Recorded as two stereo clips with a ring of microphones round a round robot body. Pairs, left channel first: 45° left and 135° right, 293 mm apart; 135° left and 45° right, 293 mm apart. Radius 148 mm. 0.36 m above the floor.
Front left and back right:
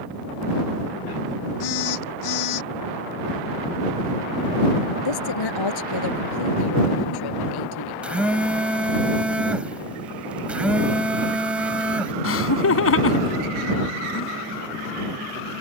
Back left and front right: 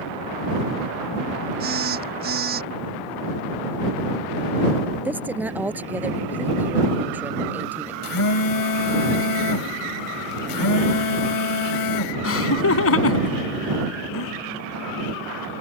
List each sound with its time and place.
1.6 s a phone buzzing: 15° left
5.0 s a woman speaking: 40° left
8.0 s a phone buzzing: 140° left
12.2 s laughter: 90° left